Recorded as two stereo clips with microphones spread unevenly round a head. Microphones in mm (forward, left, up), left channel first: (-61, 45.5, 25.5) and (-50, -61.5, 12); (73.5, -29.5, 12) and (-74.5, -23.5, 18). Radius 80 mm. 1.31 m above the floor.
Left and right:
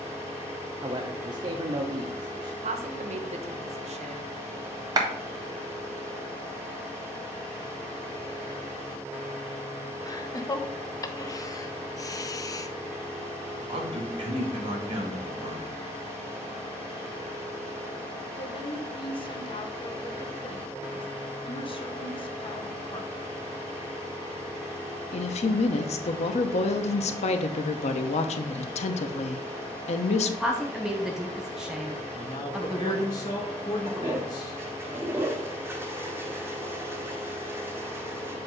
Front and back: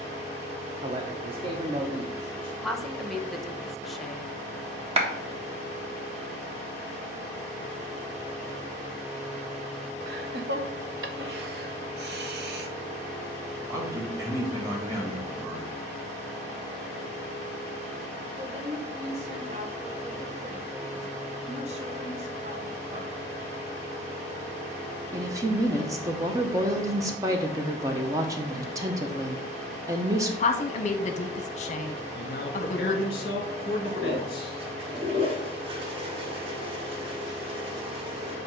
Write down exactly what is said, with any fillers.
However, this gave her no ease. Pausing for maybe the deepest of shame. I'll do anything I can for her. Will you please send out the In a few minutes, the water boiled in spite of everybody watching it attentively, and Miss Pausing amid the deepest shame now of prepare the yourself for defense.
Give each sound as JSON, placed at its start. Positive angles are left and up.
{"t": 0.8, "sound": "a man speaking", "azimuth_deg": -130, "distance_m": 0.8}
{"t": 2.6, "sound": "a woman speaking", "azimuth_deg": -90, "distance_m": 0.9}
{"t": 5.0, "sound": "a clap", "azimuth_deg": -135, "distance_m": 1.3}
{"t": 10.1, "sound": "laughter", "azimuth_deg": 150, "distance_m": 0.9}
{"t": 13.7, "sound": "a man speaking", "azimuth_deg": -115, "distance_m": 2.5}
{"t": 18.4, "sound": "a woman speaking", "azimuth_deg": 130, "distance_m": 1.0}
{"t": 25.1, "sound": "a woman speaking", "azimuth_deg": 105, "distance_m": 0.7}
{"t": 30.4, "sound": "a woman speaking", "azimuth_deg": -5, "distance_m": 0.7}
{"t": 32.1, "sound": "a man speaking", "azimuth_deg": 45, "distance_m": 1.2}
{"t": 33.9, "sound": "a toilet flushing", "azimuth_deg": -150, "distance_m": 1.1}